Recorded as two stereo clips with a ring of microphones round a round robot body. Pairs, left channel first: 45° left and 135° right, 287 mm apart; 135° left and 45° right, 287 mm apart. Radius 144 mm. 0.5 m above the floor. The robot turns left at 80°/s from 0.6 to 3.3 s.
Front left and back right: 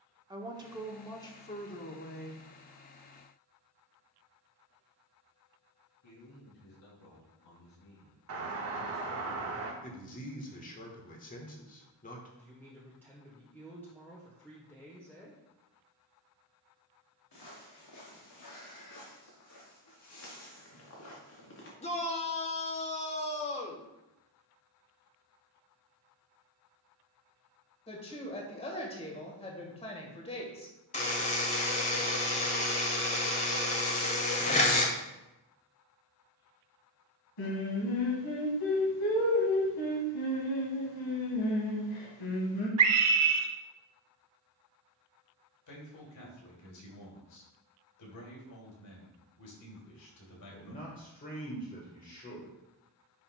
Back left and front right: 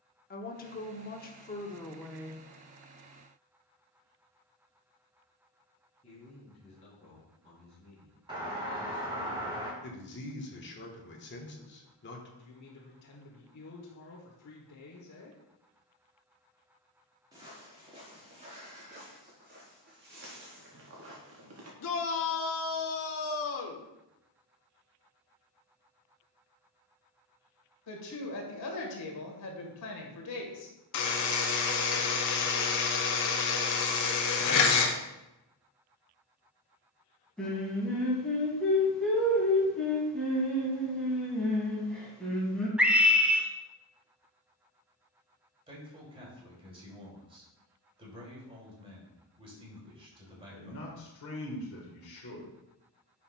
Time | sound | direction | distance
0.3 | a woman speaking | 160° left | 1.0 m
6.0 | a man speaking | 65° left | 4 m
8.3 | a doorbell | 115° right | 1.9 m
9.8 | a man speaking | 100° left | 1.6 m
12.4 | a man speaking | 125° left | 1.3 m
17.3 | footsteps | 30° left | 4 m
21.8 | a shout | 105° left | 1.1 m
27.9 | a woman speaking | 115° left | 2.0 m
30.9 | a buzzer | 110° left | 1.4 m
37.4 | singing | 50° left | 2.5 m
42.8 | a scream | 130° right | 1.2 m
45.7 | a man speaking | 25° left | 3 m
50.5 | a man speaking | 105° left | 1.7 m